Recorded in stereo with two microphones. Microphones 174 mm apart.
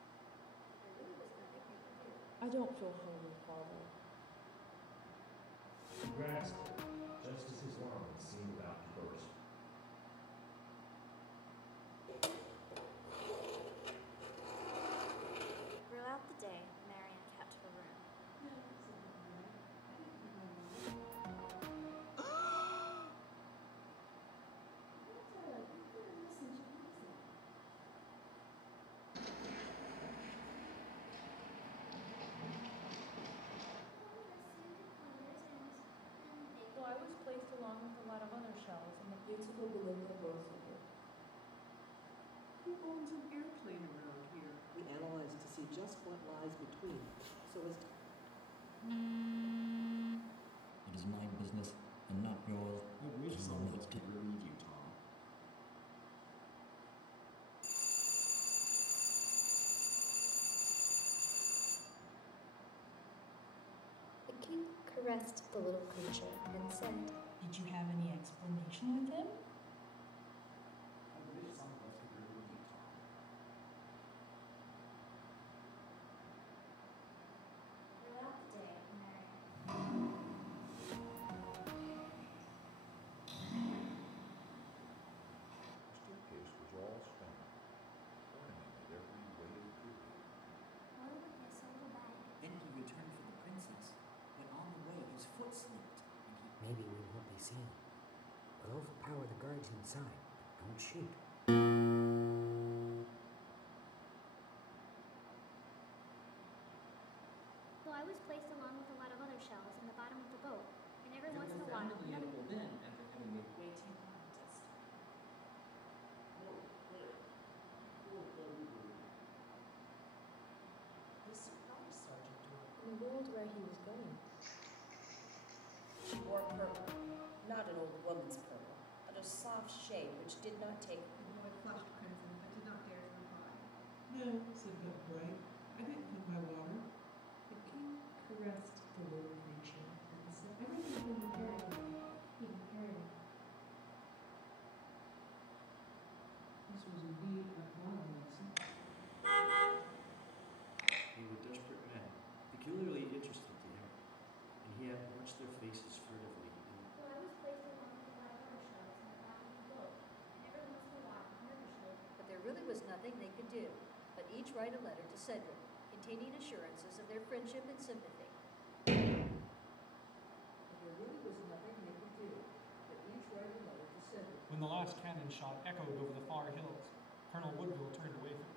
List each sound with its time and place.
0.7 s a woman speaking: centre (ahead or behind), 9.5 m
2.4 s a woman speaking: 40° right (ahead or behind), 1.1 m
6.0 s a man speaking: 55° right (ahead or behind), 7 m
12.1 s keys jangling: 35° left (ahead or behind), 0.8 m
15.9 s a woman speaking: 10° left (ahead or behind), 0.8 m
18.4 s a woman speaking: 10° left (ahead or behind), 5.5 m
22.2 s a gasp: 20° left (ahead or behind), 0.7 m
24.9 s a woman speaking: 20° right (ahead or behind), 6 m
29.1 s running footsteps: 70° right (ahead or behind), 1.2 m; by 33.8 s 40° right (ahead or behind), 4 m
33.9 s a woman speaking: 75° right (ahead or behind), 8 m
36.8 s a woman speaking: 30° right (ahead or behind), 1.9 m
39.3 s a woman speaking: 10° left (ahead or behind), 7.5 m
42.6 s a woman speaking: 70° right (ahead or behind), 3.5 m
44.7 s a man speaking: 30° right (ahead or behind), 1.3 m
46.9 s a phone buzzing: 30° right (ahead or behind), 0.9 m
50.9 s a man speaking: 45° left (ahead or behind), 2 m
53.0 s a man speaking: 40° left (ahead or behind), 3.5 m
57.6 s a bell: 15° left (ahead or behind), 2.5 m
64.3 s a woman speaking: 25° left (ahead or behind), 1.7 m
67.4 s a woman speaking: 35° right (ahead or behind), 2.5 m
71.1 s a man speaking: 10° left (ahead or behind), 3 m
78.0 s a woman speaking: 20° left (ahead or behind), 8 m
79.5 s dripping: 45° right (ahead or behind), 3 m
85.9 s a man speaking: 15° right (ahead or behind), 1.4 m
91.0 s a woman speaking: 15° right (ahead or behind), 3.5 m
92.4 s a man speaking: 70° right (ahead or behind), 2.5 m
96.6 s a man speaking: 15° right (ahead or behind), 1.2 m
101.5 s a guitar: 30° left (ahead or behind), 1.3 m
107.8 s a woman speaking: centre (ahead or behind), 1.3 m
111.3 s a man speaking: 75° right (ahead or behind), 5.5 m
113.5 s a woman speaking: centre (ahead or behind), 8.5 m
116.3 s a man speaking: 35° right (ahead or behind), 6.5 m
121.2 s a woman speaking: 30° left (ahead or behind), 1.7 m
122.8 s a woman speaking: 30° left (ahead or behind), 1.3 m
124.3 s scissors: 55° right (ahead or behind), 8 m
126.0 s a woman speaking: 50° right (ahead or behind), 1.7 m
131.2 s a woman speaking: 80° right, 4 m
134.1 s a woman speaking: 65° right (ahead or behind), 4.5 m
137.5 s a woman speaking: 75° right (ahead or behind), 6 m
140.6 s a woman speaking: 75° right (ahead or behind), 5 m
146.7 s a woman speaking: 5° left (ahead or behind), 7.5 m
148.6 s a car horn: 40° left (ahead or behind), 2 m
151.2 s a man speaking: 65° right (ahead or behind), 4 m
157.0 s a woman speaking: 80° right, 9 m
162.2 s a woman speaking: centre (ahead or behind), 1.7 m
168.9 s a thud: 45° right (ahead or behind), 0.6 m
170.7 s a woman speaking: 10° left (ahead or behind), 6.5 m
174.5 s a man speaking: 35° right (ahead or behind), 3 m